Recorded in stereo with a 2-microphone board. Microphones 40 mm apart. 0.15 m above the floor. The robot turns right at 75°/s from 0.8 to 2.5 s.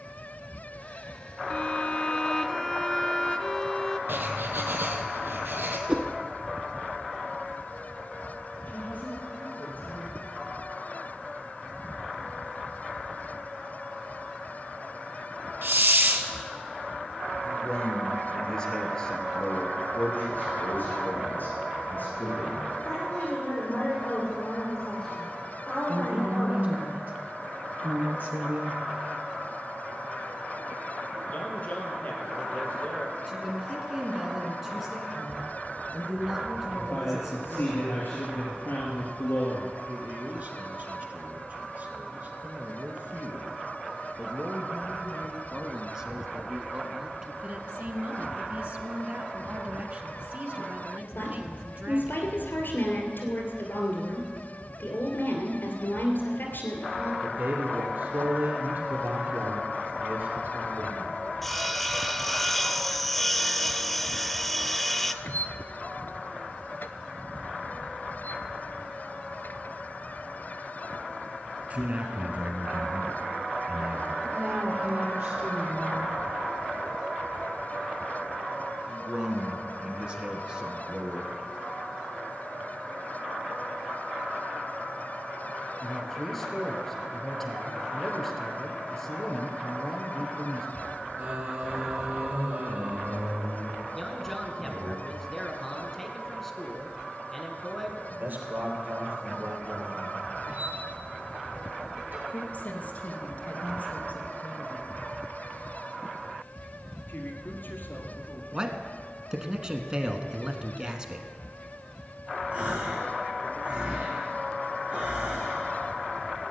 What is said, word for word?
When this hits our portraits always feel nice and scripted. I enjoy it. I'm not silly. Young John Hammond lives there. To completely envelop a juicy heart and belong to a If I vast had succeeded, I should have been crowned with glory. It is as mister Richard says, time will feel. But Lord Henry Howard Arden says that we are about to. But at the same moment, the beast swarmed out from all directions, seized her by the legs and But, wings, and in dragged spite of his harsh manner towards the wrongdoer, the old man, as the mind's affectionate father, David walked slowly into the backyard, his eyes fixed on the ground. June acted as though he was unhurt, and yet now I understood it all. He groaned, and his head sunk lower. About three scores, give or take, never stated a woman in one weekly newspaper. Young John Kemper is thereupon taken from school and employed. Best broadcast from Black Rock. Critic set his teeth on tightening the slips of the photograph. She recruits herself with a... What? The connection failed and left him gasping.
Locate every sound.
1.5 s a violin: 75° left, 0.6 m; by 4.0 s 150° left, 0.6 m
4.1 s writing: 65° right (ahead or behind), 1.3 m
5.9 s a whoosh: 25° right (ahead or behind), 0.5 m
8.7 s a woman speaking: 45° left (ahead or behind), 4.5 m
15.6 s a hiss: 65° right (ahead or behind), 1.3 m
17.4 s a man speaking: 25° left (ahead or behind), 2.5 m
19.8 s a man speaking: 50° left (ahead or behind), 6.5 m
22.9 s a woman speaking: 20° left (ahead or behind), 6 m
25.9 s a woman speaking: 45° right (ahead or behind), 2.5 m
31.3 s a man speaking: 45° left (ahead or behind), 4 m
33.3 s a woman speaking: 10° right (ahead or behind), 1.9 m
36.7 s a man speaking: 60° left (ahead or behind), 2.5 m
39.9 s a man speaking: 50° right (ahead or behind), 2 m
45.5 s a man speaking: 20° right (ahead or behind), 1.2 m
47.4 s a woman speaking: 40° right (ahead or behind), 1.5 m
51.1 s a woman speaking: 65° left (ahead or behind), 3 m
57.2 s a man speaking: 65° right (ahead or behind), 3 m
61.4 s sawing: centre (ahead or behind), 0.6 m
65.2 s a squeak: 65° left (ahead or behind), 0.6 m
71.7 s a man speaking: 45° right (ahead or behind), 2.5 m
74.2 s a woman speaking: 40° right (ahead or behind), 5 m
78.9 s a man speaking: 25° right (ahead or behind), 1.7 m
85.8 s a man speaking: 10° left (ahead or behind), 3 m
91.2 s singing: 45° right (ahead or behind), 1.2 m
94.0 s a man speaking: 10° left (ahead or behind), 1.9 m
98.1 s a man speaking: 60° right (ahead or behind), 3.5 m
100.5 s a squeak: 55° right (ahead or behind), 3.5 m
102.3 s a woman speaking: 45° left (ahead or behind), 2.5 m
107.1 s a man speaking: 60° left (ahead or behind), 2 m
108.5 s a man speaking: 20° right (ahead or behind), 1.2 m
112.5 s a gasp: 30° right (ahead or behind), 4 m